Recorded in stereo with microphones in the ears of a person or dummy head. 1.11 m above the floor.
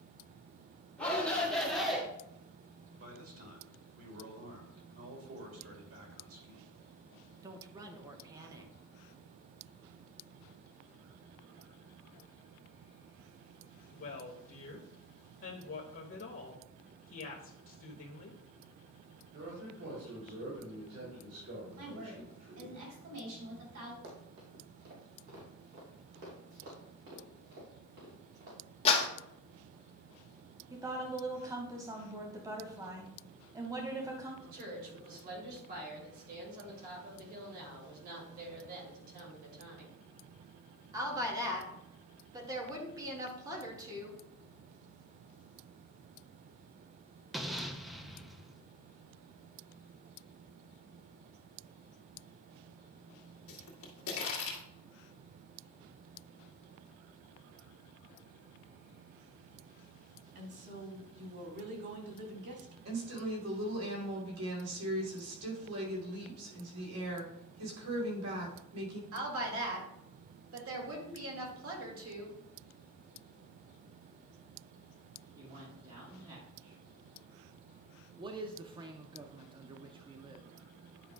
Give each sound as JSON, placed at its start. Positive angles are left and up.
{"t": 1.0, "sound": "a shout", "side_deg": 15, "distance_m": 3.0}
{"t": 3.0, "sound": "a man speaking", "side_deg": -75, "distance_m": 2.5}
{"t": 7.4, "sound": "a woman speaking", "side_deg": -10, "distance_m": 0.9}
{"t": 13.9, "sound": "a woman speaking", "side_deg": 55, "distance_m": 1.1}
{"t": 19.3, "sound": "a man speaking", "side_deg": -80, "distance_m": 3.0}
{"t": 21.8, "sound": "a woman speaking", "side_deg": -75, "distance_m": 4.0}
{"t": 24.0, "sound": "running footsteps", "side_deg": -50, "distance_m": 2.5}
{"t": 28.9, "sound": "a clap", "side_deg": 40, "distance_m": 1.3}
{"t": 30.7, "sound": "a woman speaking", "side_deg": -25, "distance_m": 1.1}
{"t": 34.4, "sound": "a woman speaking", "side_deg": -40, "distance_m": 3.5}
{"t": 40.9, "sound": "a woman speaking", "side_deg": -15, "distance_m": 1.8}
{"t": 47.3, "sound": "an explosion", "side_deg": 5, "distance_m": 0.7}
{"t": 53.5, "sound": "a pop", "side_deg": 85, "distance_m": 1.6}
{"t": 60.4, "sound": "a woman speaking", "side_deg": -60, "distance_m": 1.9}
{"t": 62.9, "sound": "a woman speaking", "side_deg": -75, "distance_m": 3.0}
{"t": 69.1, "sound": "a woman speaking", "side_deg": -70, "distance_m": 1.8}
{"t": 75.3, "sound": "a man speaking", "side_deg": -25, "distance_m": 2.0}
{"t": 78.2, "sound": "a man speaking", "side_deg": -30, "distance_m": 0.5}